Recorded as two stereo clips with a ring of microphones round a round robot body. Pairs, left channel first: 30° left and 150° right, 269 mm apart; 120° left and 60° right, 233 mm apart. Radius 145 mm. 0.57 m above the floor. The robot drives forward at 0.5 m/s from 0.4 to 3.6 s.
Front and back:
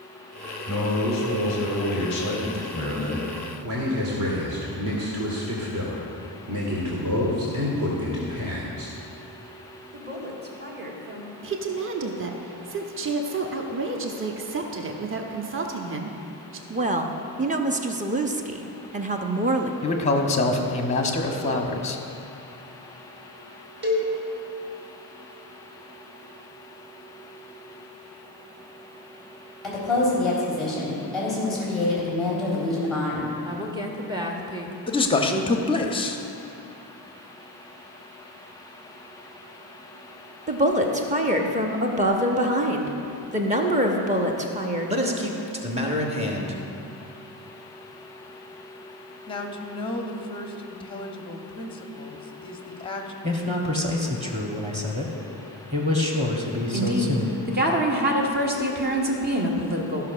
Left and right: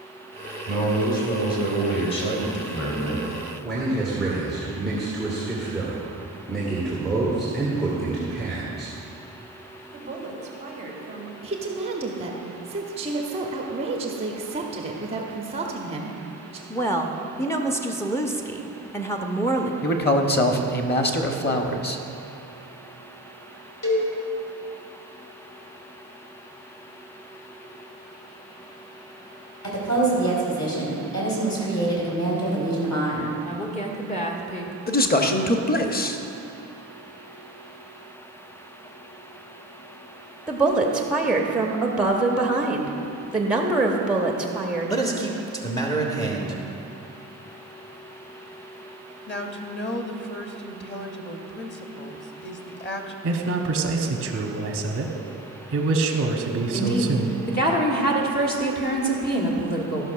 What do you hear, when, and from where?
0.7 s a man speaking: 65° left, 3 m; by 3.3 s 90° left, 3 m
3.6 s a man speaking: 150° right, 1.8 m
9.9 s a woman speaking: 110° right, 1.7 m
11.4 s a woman speaking: 120° right, 0.9 m
16.7 s a woman speaking: 170° right, 0.8 m
19.8 s a man speaking: 90° left, 1.2 m
23.8 s a cowbell: 155° left, 2 m
29.6 s a woman speaking: 120° left, 4 m
33.5 s a woman speaking: 150° left, 1.2 m
34.9 s a man speaking: 95° left, 0.8 m
40.5 s a woman speaking: 140° right, 1.0 m
44.9 s a man speaking: 175° left, 1.2 m
49.3 s a woman speaking: 95° left, 1.1 m
53.2 s a man speaking: 85° right, 1.1 m
56.7 s a woman speaking: 160° left, 1.5 m